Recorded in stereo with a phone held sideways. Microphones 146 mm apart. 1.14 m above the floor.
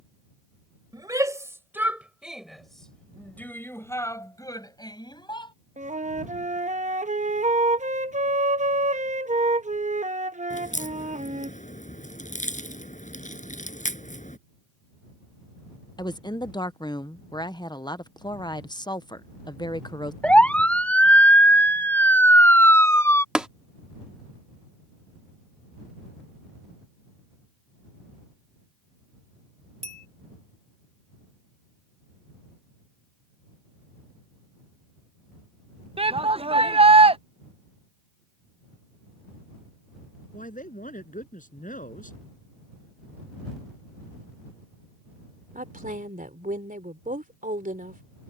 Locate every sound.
0.9 s a shout: 30° right (ahead or behind); by 5.5 s 35° left (ahead or behind)
5.8 s a flute: 60° right (ahead or behind)
10.5 s a crack: 65° left (ahead or behind)
16.0 s a woman speaking: 30° left (ahead or behind)
20.2 s a siren: 10° left (ahead or behind); by 23.2 s 20° left (ahead or behind)
23.4 s tapping: 5° right (ahead or behind)
29.8 s a bell: 75° left (ahead or behind)
36.0 s a shout: 40° right (ahead or behind)
40.3 s a man speaking: 70° left (ahead or behind)
45.5 s a woman speaking: 75° right (ahead or behind)